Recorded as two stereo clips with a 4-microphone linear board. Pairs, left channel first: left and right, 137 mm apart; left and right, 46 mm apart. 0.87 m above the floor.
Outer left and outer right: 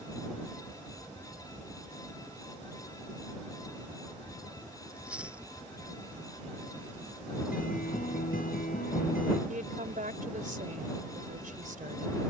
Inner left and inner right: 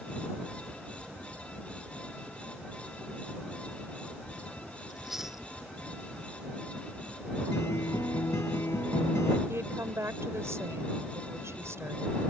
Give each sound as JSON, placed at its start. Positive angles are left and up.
{"t": 4.9, "sound": "chewing", "side_deg": -10}
{"t": 7.5, "sound": "a guitar", "side_deg": 80}
{"t": 9.5, "sound": "a woman speaking", "side_deg": -80}